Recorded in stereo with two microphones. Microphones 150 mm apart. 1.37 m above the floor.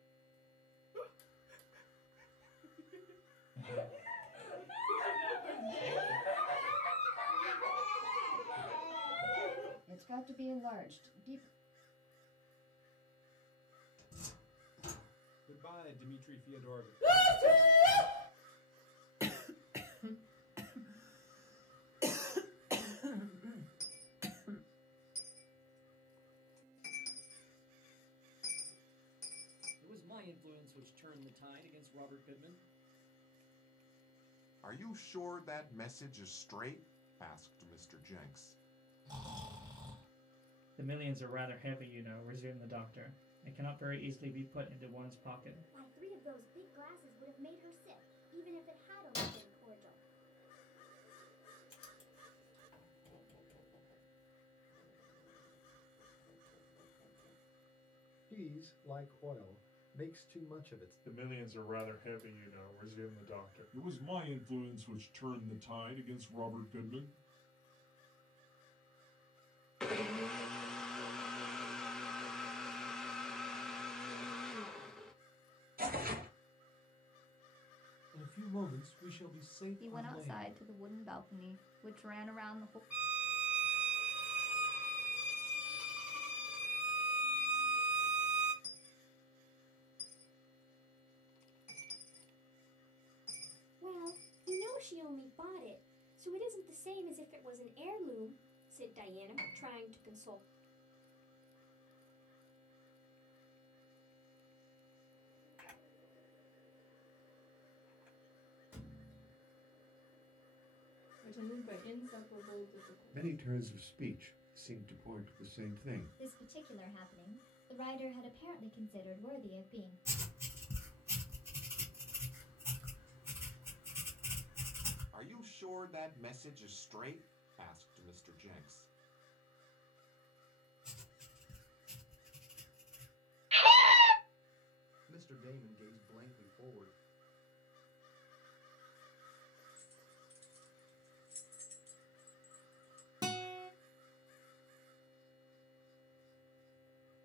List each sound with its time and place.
0.9 s a giggle: 45° right (ahead or behind), 1.0 m
3.6 s a giggle: 45° left (ahead or behind), 0.5 m
9.9 s a woman speaking: 50° right (ahead or behind), 1.1 m
14.0 s a cupboard door: 50° left (ahead or behind), 1.4 m
15.5 s a man speaking: 55° left (ahead or behind), 0.7 m
17.0 s a scream: 65° left (ahead or behind), 1.2 m
19.2 s a cough: 20° right (ahead or behind), 0.5 m
23.8 s a dropped coin: 50° left (ahead or behind), 1.2 m
29.8 s a man speaking: 75° right (ahead or behind), 0.6 m
34.6 s a man speaking: 20° left (ahead or behind), 0.5 m
39.0 s snoring: 25° right (ahead or behind), 0.8 m
40.8 s a man speaking: 70° right (ahead or behind), 0.5 m
45.7 s a woman speaking: 55° right (ahead or behind), 0.7 m
49.1 s breaking glass: 35° left (ahead or behind), 1.6 m
51.7 s writing: 40° left (ahead or behind), 1.4 m
58.3 s a man speaking: 10° left (ahead or behind), 0.6 m
61.0 s a man speaking: 65° left (ahead or behind), 1.2 m
63.7 s a man speaking: 50° right (ahead or behind), 1.1 m
69.8 s a blender: 5° left (ahead or behind), 0.5 m
75.8 s tearing paper: 75° right (ahead or behind), 0.6 m
78.1 s a man speaking: 35° left (ahead or behind), 0.8 m
79.8 s a woman speaking: 5° right (ahead or behind), 0.5 m
82.9 s a violin: 10° right (ahead or behind), 0.7 m
88.6 s a dropped coin: 45° left (ahead or behind), 1.5 m
93.8 s a woman speaking: 50° right (ahead or behind), 0.8 m
99.4 s a piano: 45° left (ahead or behind), 1.7 m
105.6 s a camera shutter: 10° right (ahead or behind), 1.2 m
108.7 s a thud: 15° right (ahead or behind), 1.0 m
111.2 s a woman speaking: 70° left (ahead or behind), 1.0 m
113.1 s a man speaking: 75° right (ahead or behind), 0.7 m
116.2 s a woman speaking: 35° left (ahead or behind), 0.9 m
120.0 s writing: 15° right (ahead or behind), 0.6 m
125.1 s a man speaking: 40° right (ahead or behind), 0.7 m
130.8 s writing: 5° right (ahead or behind), 0.6 m
133.5 s a scream: 45° right (ahead or behind), 0.5 m
135.1 s a man speaking: 20° right (ahead or behind), 0.7 m
139.8 s keys jangling: 45° right (ahead or behind), 0.8 m
143.2 s a guitar: 25° right (ahead or behind), 0.7 m